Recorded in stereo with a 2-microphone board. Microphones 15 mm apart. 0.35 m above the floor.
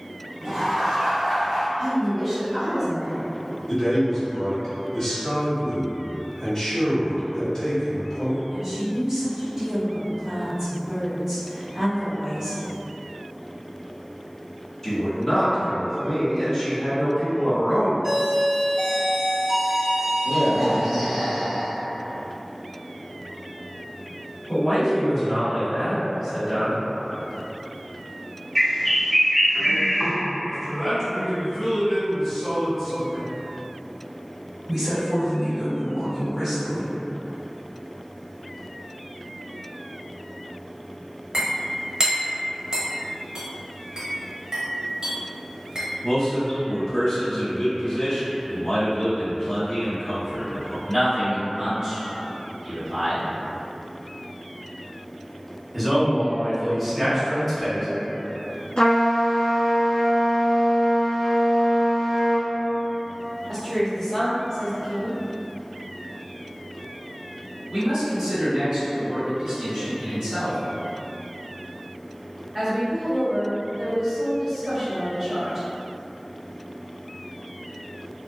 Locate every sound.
0.4 s laughter: 20° right (ahead or behind), 1.2 m
1.8 s a woman speaking: 15° right (ahead or behind), 0.9 m
3.7 s a man speaking: 15° left (ahead or behind), 1.0 m
8.5 s a woman speaking: 25° right (ahead or behind), 1.5 m
14.8 s a man speaking: 30° left (ahead or behind), 1.4 m
18.0 s a doorbell: 40° right (ahead or behind), 1.6 m
24.5 s a man speaking: 15° right (ahead or behind), 1.5 m
28.6 s a bird: 5° left (ahead or behind), 0.9 m
30.4 s a man speaking: 30° left (ahead or behind), 1.2 m
34.7 s a woman speaking: 20° right (ahead or behind), 1.5 m
41.3 s a clink: 55° right (ahead or behind), 0.7 m
46.0 s a man speaking: 35° left (ahead or behind), 1.2 m
50.9 s a man speaking: 35° right (ahead or behind), 1.7 m
55.7 s a man speaking: centre (ahead or behind), 1.0 m
58.8 s a trumpet: 60° left (ahead or behind), 0.5 m
63.5 s a woman speaking: 20° left (ahead or behind), 1.0 m
67.7 s a man speaking: 35° right (ahead or behind), 1.4 m
72.5 s a woman speaking: 30° right (ahead or behind), 1.6 m